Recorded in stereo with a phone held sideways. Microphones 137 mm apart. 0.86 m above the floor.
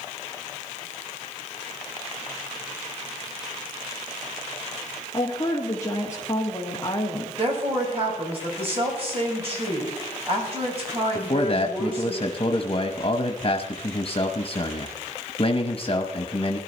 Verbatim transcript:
I have heard of the giant's convoy in Ireland. Therefore it happens that the self-same tree, after its kind... Before that, Nicholas had told his wife all that had passed between himself and Sonia, blaming himself and commending...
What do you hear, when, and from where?
5.1 s a woman speaking: 25° left (ahead or behind), 1.6 m
7.4 s a woman speaking: 45° right (ahead or behind), 5 m
11.2 s a man speaking: 45° left (ahead or behind), 1.0 m